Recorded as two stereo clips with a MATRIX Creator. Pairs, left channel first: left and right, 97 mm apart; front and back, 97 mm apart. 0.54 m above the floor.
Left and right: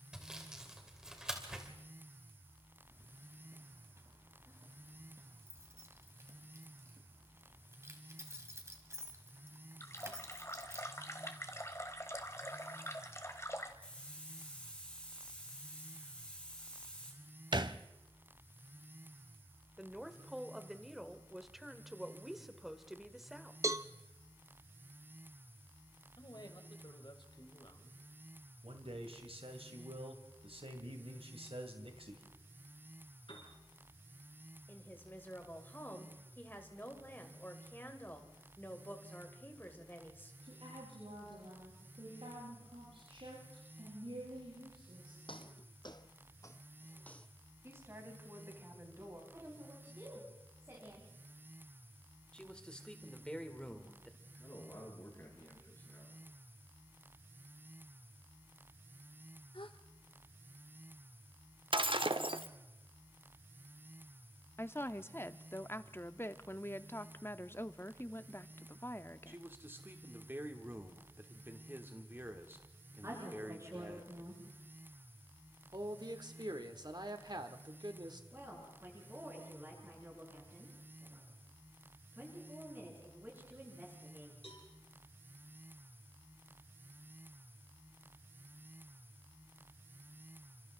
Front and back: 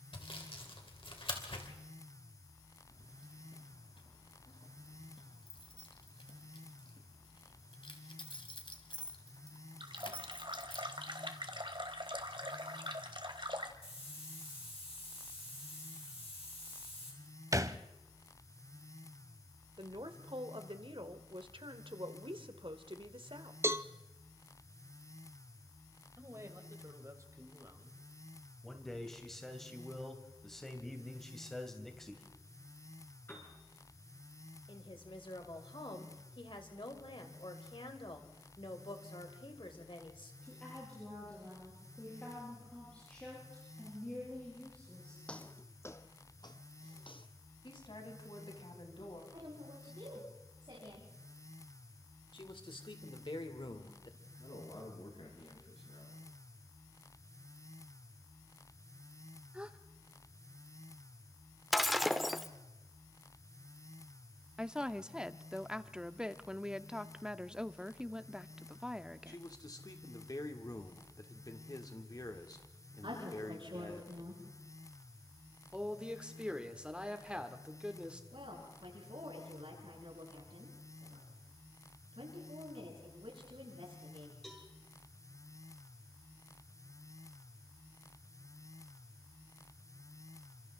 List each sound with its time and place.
0.1 s sawing: 10° right, 3 m
2.9 s keys jangling: 30° right, 2 m
9.8 s a running tap: 150° left, 1.5 m
13.8 s a hiss: 10° left, 4.5 m
17.5 s a thud: 125° right, 0.7 m
19.8 s a woman speaking: straight behind, 1.6 m
23.6 s a cowbell: 130° right, 0.6 m
26.2 s a man speaking: 125° left, 2.5 m
28.6 s a man speaking: 85° right, 2.5 m
33.3 s a piano: 65° left, 6 m
34.7 s a woman speaking: 20° left, 3 m
40.4 s a woman speaking: 75° right, 9.5 m
45.3 s footsteps: 80° left, 1.1 m; by 47.3 s 10° left, 1.2 m
47.6 s a woman speaking: 25° right, 4.5 m
49.3 s a woman speaking: 150° right, 4 m
52.3 s a man speaking: 10° left, 2 m
54.2 s a man speaking: 20° left, 7.5 m
59.5 s a gasp: 105° left, 1.0 m
61.7 s breaking glass: 90° right, 0.8 m
64.6 s a woman speaking: 115° left, 0.7 m
69.3 s a man speaking: 30° right, 1.8 m
73.0 s a woman speaking: 150° right, 9 m
75.7 s a man speaking: 105° right, 1.7 m
78.3 s a woman speaking: 160° right, 8 m
84.4 s a cowbell: 85° left, 4.5 m